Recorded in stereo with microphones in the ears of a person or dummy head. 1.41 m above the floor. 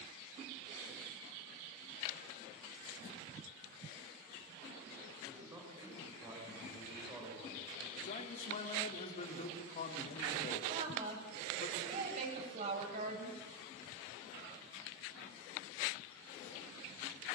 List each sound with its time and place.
5.2 s a man speaking: 15° right (ahead or behind), 7.5 m
8.0 s a man speaking: 40° left (ahead or behind), 3.5 m
10.7 s a woman speaking: 45° right (ahead or behind), 9 m